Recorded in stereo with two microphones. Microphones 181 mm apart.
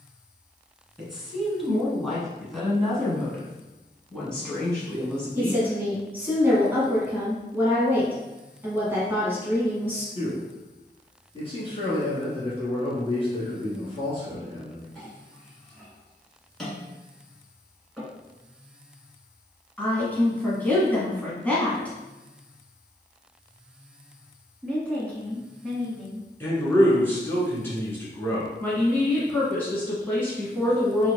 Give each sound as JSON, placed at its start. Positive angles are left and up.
{"t": 1.0, "sound": "a woman speaking", "side_deg": 0, "distance_m": 1.6}
{"t": 5.3, "sound": "a woman speaking", "side_deg": -10, "distance_m": 1.4}
{"t": 10.2, "sound": "a man speaking", "side_deg": 30, "distance_m": 1.5}
{"t": 14.9, "sound": "a clink", "side_deg": 5, "distance_m": 1.5}
{"t": 19.8, "sound": "a woman speaking", "side_deg": 10, "distance_m": 1.3}
{"t": 24.6, "sound": "a woman speaking", "side_deg": 5, "distance_m": 1.5}
{"t": 26.4, "sound": "a man speaking", "side_deg": 10, "distance_m": 1.5}
{"t": 28.6, "sound": "a woman speaking", "side_deg": 10, "distance_m": 1.1}